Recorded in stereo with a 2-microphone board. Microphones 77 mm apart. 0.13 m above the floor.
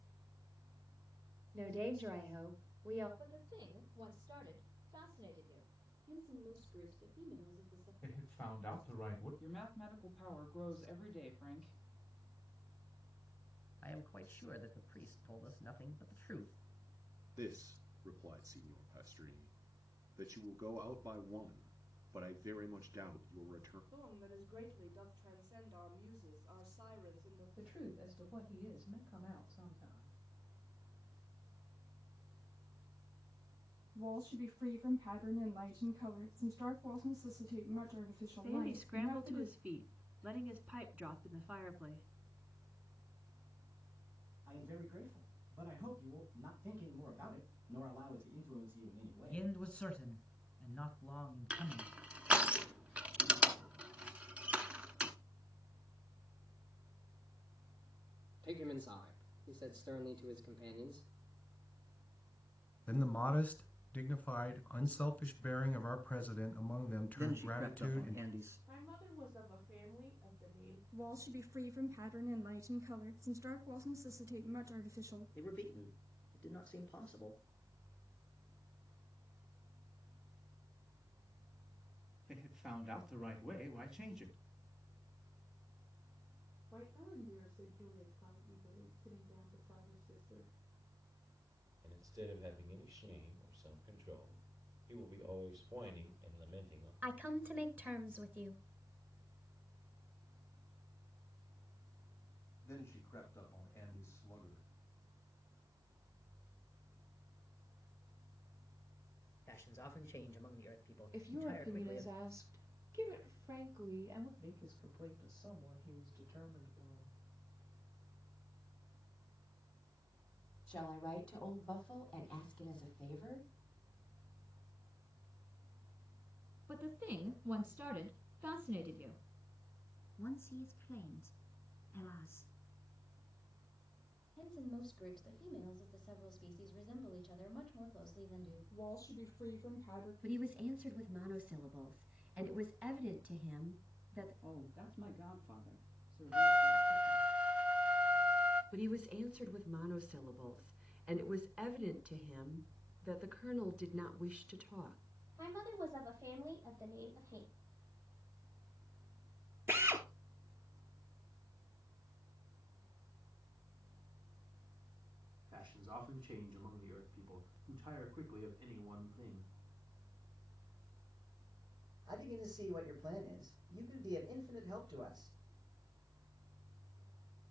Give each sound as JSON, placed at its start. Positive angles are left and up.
{"t": 1.5, "sound": "a woman speaking", "side_deg": -40, "distance_m": 2.5}
{"t": 3.2, "sound": "a woman speaking", "side_deg": -60, "distance_m": 4.5}
{"t": 6.1, "sound": "a woman speaking", "side_deg": -50, "distance_m": 4.0}
{"t": 8.0, "sound": "a man speaking", "side_deg": 15, "distance_m": 4.5}
{"t": 9.4, "sound": "a woman speaking", "side_deg": 0, "distance_m": 3.5}
{"t": 13.8, "sound": "a man speaking", "side_deg": 25, "distance_m": 1.2}
{"t": 17.4, "sound": "a man speaking", "side_deg": -45, "distance_m": 1.7}
{"t": 23.9, "sound": "a woman speaking", "side_deg": -60, "distance_m": 4.0}
{"t": 27.6, "sound": "a woman speaking", "side_deg": -10, "distance_m": 6.5}
{"t": 34.0, "sound": "a woman speaking", "side_deg": -45, "distance_m": 10.0}
{"t": 38.4, "sound": "a woman speaking", "side_deg": -20, "distance_m": 1.3}
{"t": 44.5, "sound": "a man speaking", "side_deg": -25, "distance_m": 6.5}
{"t": 49.2, "sound": "a man speaking", "side_deg": 15, "distance_m": 1.4}
{"t": 51.5, "sound": "crushing", "side_deg": -15, "distance_m": 0.9}
{"t": 58.4, "sound": "a man speaking", "side_deg": -70, "distance_m": 3.5}
{"t": 62.9, "sound": "a man speaking", "side_deg": 20, "distance_m": 1.2}
{"t": 67.2, "sound": "a man speaking", "side_deg": -35, "distance_m": 1.2}
{"t": 68.7, "sound": "a woman speaking", "side_deg": -10, "distance_m": 5.5}
{"t": 70.9, "sound": "a woman speaking", "side_deg": -40, "distance_m": 1.7}
{"t": 75.3, "sound": "a man speaking", "side_deg": 20, "distance_m": 2.0}
{"t": 82.3, "sound": "a man speaking", "side_deg": -5, "distance_m": 3.0}
{"t": 86.7, "sound": "a woman speaking", "side_deg": -20, "distance_m": 4.5}
{"t": 91.8, "sound": "a man speaking", "side_deg": -45, "distance_m": 3.5}
{"t": 97.0, "sound": "a woman speaking", "side_deg": -25, "distance_m": 1.8}
{"t": 102.6, "sound": "a man speaking", "side_deg": 35, "distance_m": 5.0}
{"t": 109.5, "sound": "a man speaking", "side_deg": 35, "distance_m": 2.0}
{"t": 111.1, "sound": "a woman speaking", "side_deg": -35, "distance_m": 3.0}
{"t": 114.4, "sound": "a woman speaking", "side_deg": -35, "distance_m": 9.5}
{"t": 120.7, "sound": "a woman speaking", "side_deg": 15, "distance_m": 6.5}
{"t": 126.7, "sound": "a woman speaking", "side_deg": -30, "distance_m": 3.0}
{"t": 130.2, "sound": "a woman speaking", "side_deg": 25, "distance_m": 1.5}
{"t": 134.4, "sound": "a woman speaking", "side_deg": 5, "distance_m": 5.5}
{"t": 138.7, "sound": "a woman speaking", "side_deg": 45, "distance_m": 4.5}
{"t": 140.2, "sound": "a woman speaking", "side_deg": -20, "distance_m": 2.0}
{"t": 144.4, "sound": "a man speaking", "side_deg": -20, "distance_m": 3.0}
{"t": 146.3, "sound": "a trumpet", "side_deg": -15, "distance_m": 0.6}
{"t": 148.7, "sound": "a woman speaking", "side_deg": -15, "distance_m": 1.5}
{"t": 155.4, "sound": "a woman speaking", "side_deg": -35, "distance_m": 5.5}
{"t": 159.7, "sound": "a drill", "side_deg": -30, "distance_m": 1.0}
{"t": 165.5, "sound": "a man speaking", "side_deg": -80, "distance_m": 5.5}
{"t": 172.1, "sound": "a man speaking", "side_deg": -60, "distance_m": 6.5}